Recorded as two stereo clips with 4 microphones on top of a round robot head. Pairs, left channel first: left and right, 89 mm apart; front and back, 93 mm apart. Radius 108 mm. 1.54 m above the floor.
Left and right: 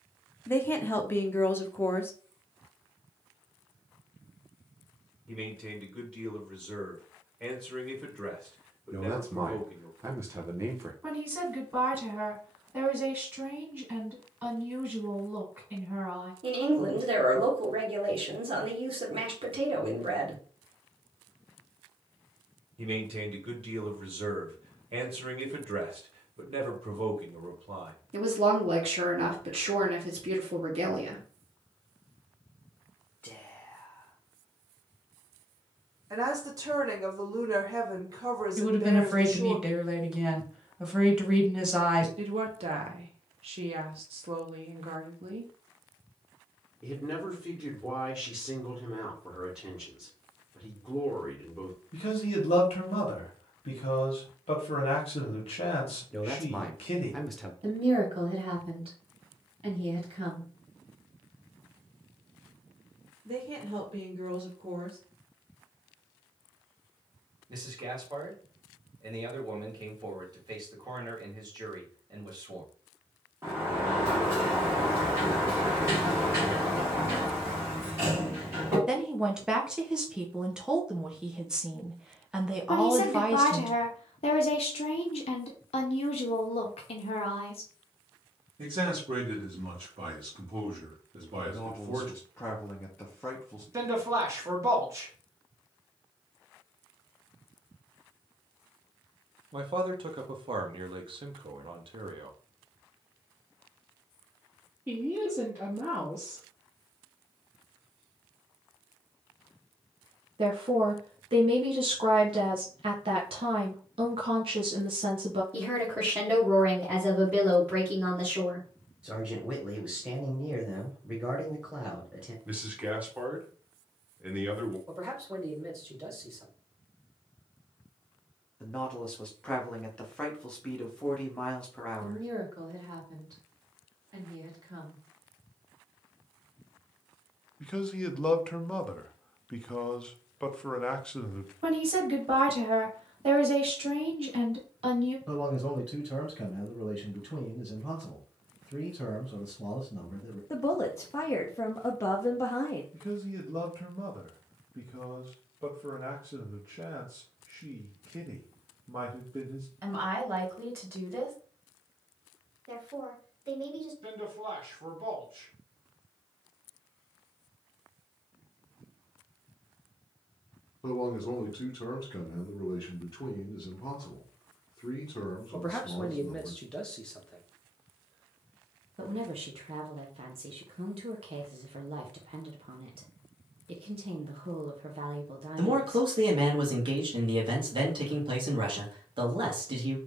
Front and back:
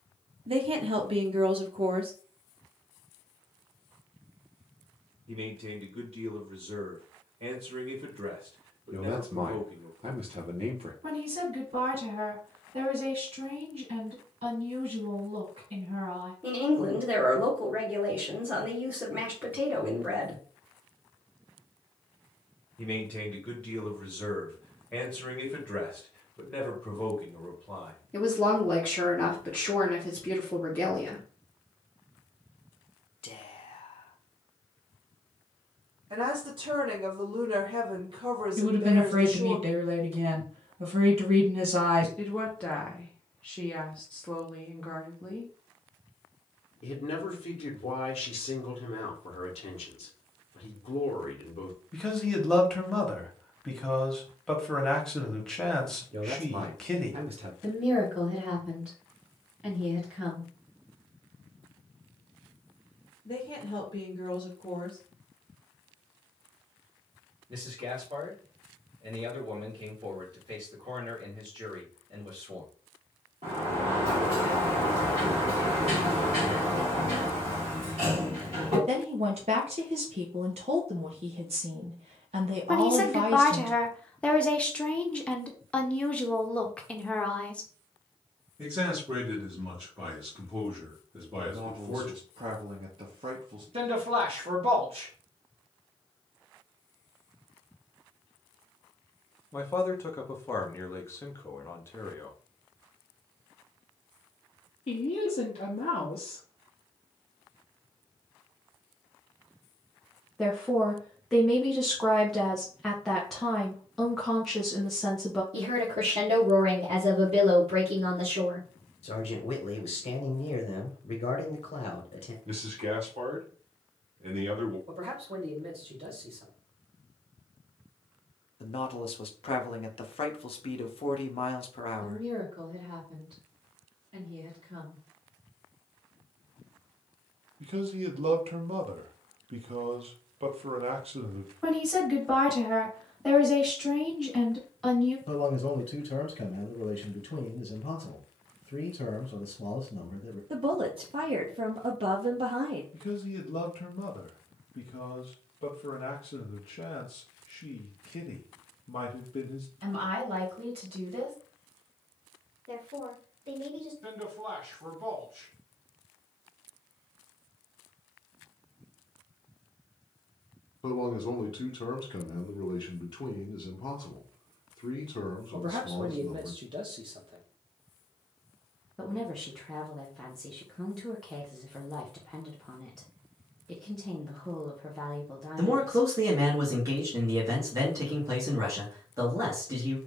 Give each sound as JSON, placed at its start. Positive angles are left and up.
{"t": 0.5, "sound": "a woman speaking", "azimuth_deg": 155, "distance_m": 0.8}
{"t": 5.3, "sound": "a man speaking", "azimuth_deg": -165, "distance_m": 1.4}
{"t": 8.9, "sound": "a man speaking", "azimuth_deg": -135, "distance_m": 0.5}
{"t": 11.0, "sound": "a woman speaking", "azimuth_deg": -160, "distance_m": 2.0}
{"t": 16.4, "sound": "a woman speaking", "azimuth_deg": -105, "distance_m": 1.4}
{"t": 22.8, "sound": "a man speaking", "azimuth_deg": -80, "distance_m": 1.2}
{"t": 28.1, "sound": "a woman speaking", "azimuth_deg": -80, "distance_m": 0.9}
{"t": 33.2, "sound": "whispering", "azimuth_deg": 15, "distance_m": 0.5}
{"t": 36.1, "sound": "a woman speaking", "azimuth_deg": -140, "distance_m": 1.4}
{"t": 38.6, "sound": "a woman speaking", "azimuth_deg": -170, "distance_m": 1.5}
{"t": 42.2, "sound": "a woman speaking", "azimuth_deg": -80, "distance_m": 0.7}
{"t": 46.8, "sound": "a man speaking", "azimuth_deg": -5, "distance_m": 1.0}
{"t": 51.9, "sound": "a man speaking", "azimuth_deg": 85, "distance_m": 1.1}
{"t": 56.1, "sound": "a man speaking", "azimuth_deg": 180, "distance_m": 1.1}
{"t": 57.6, "sound": "a woman speaking", "azimuth_deg": -100, "distance_m": 1.8}
{"t": 63.2, "sound": "a woman speaking", "azimuth_deg": -55, "distance_m": 1.0}
{"t": 67.5, "sound": "a man speaking", "azimuth_deg": -130, "distance_m": 1.7}
{"t": 73.4, "sound": "a sliding door", "azimuth_deg": -145, "distance_m": 1.7}
{"t": 78.9, "sound": "a woman speaking", "azimuth_deg": -170, "distance_m": 0.6}
{"t": 82.7, "sound": "a woman speaking", "azimuth_deg": 75, "distance_m": 0.8}
{"t": 88.6, "sound": "a man speaking", "azimuth_deg": -110, "distance_m": 1.4}
{"t": 91.4, "sound": "a man speaking", "azimuth_deg": 165, "distance_m": 0.7}
{"t": 93.7, "sound": "a man speaking", "azimuth_deg": -145, "distance_m": 1.4}
{"t": 99.5, "sound": "a man speaking", "azimuth_deg": -65, "distance_m": 0.6}
{"t": 104.9, "sound": "a woman speaking", "azimuth_deg": -15, "distance_m": 0.7}
{"t": 110.4, "sound": "a woman speaking", "azimuth_deg": -90, "distance_m": 0.6}
{"t": 115.5, "sound": "a woman speaking", "azimuth_deg": -160, "distance_m": 1.2}
{"t": 119.0, "sound": "a man speaking", "azimuth_deg": -10, "distance_m": 1.1}
{"t": 122.5, "sound": "a man speaking", "azimuth_deg": -165, "distance_m": 1.2}
{"t": 124.9, "sound": "a man speaking", "azimuth_deg": -150, "distance_m": 1.8}
{"t": 128.6, "sound": "a man speaking", "azimuth_deg": 10, "distance_m": 0.8}
{"t": 132.0, "sound": "a woman speaking", "azimuth_deg": -135, "distance_m": 1.6}
{"t": 137.6, "sound": "a man speaking", "azimuth_deg": 170, "distance_m": 0.7}
{"t": 141.6, "sound": "a woman speaking", "azimuth_deg": -90, "distance_m": 1.5}
{"t": 145.3, "sound": "a man speaking", "azimuth_deg": 0, "distance_m": 1.2}
{"t": 150.5, "sound": "a woman speaking", "azimuth_deg": 150, "distance_m": 0.6}
{"t": 152.9, "sound": "a man speaking", "azimuth_deg": -20, "distance_m": 0.5}
{"t": 159.8, "sound": "a woman speaking", "azimuth_deg": -150, "distance_m": 2.0}
{"t": 162.7, "sound": "a woman speaking", "azimuth_deg": -135, "distance_m": 1.7}
{"t": 164.0, "sound": "a man speaking", "azimuth_deg": -105, "distance_m": 2.0}
{"t": 170.8, "sound": "a man speaking", "azimuth_deg": 35, "distance_m": 0.7}
{"t": 175.5, "sound": "a man speaking", "azimuth_deg": 165, "distance_m": 0.5}
{"t": 179.0, "sound": "a woman speaking", "azimuth_deg": -90, "distance_m": 0.7}
{"t": 185.6, "sound": "a man speaking", "azimuth_deg": -120, "distance_m": 1.4}